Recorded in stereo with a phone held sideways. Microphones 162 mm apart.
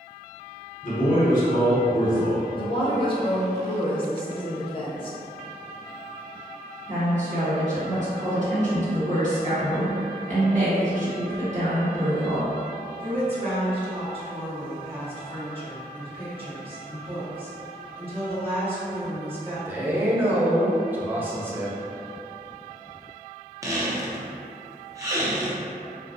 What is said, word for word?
The boy was called Berthold. The water was growing cooler as the season advanced. Magnus Jarlitz at once called attention to the word scoundrel and begged that he should be put down at Berthold. Druids round talked warmly past furniture and pictures and books until the last room was found. They know, Dawson said.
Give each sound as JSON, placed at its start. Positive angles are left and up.
{"t": 0.8, "sound": "a man speaking", "side_deg": 35, "distance_m": 0.9}
{"t": 2.6, "sound": "a woman speaking", "side_deg": 35, "distance_m": 0.6}
{"t": 6.9, "sound": "a woman speaking", "side_deg": -50, "distance_m": 1.8}
{"t": 13.0, "sound": "a woman speaking", "side_deg": -35, "distance_m": 1.5}
{"t": 19.6, "sound": "a man speaking", "side_deg": -10, "distance_m": 0.7}
{"t": 23.6, "sound": "a squeak", "side_deg": -20, "distance_m": 0.6}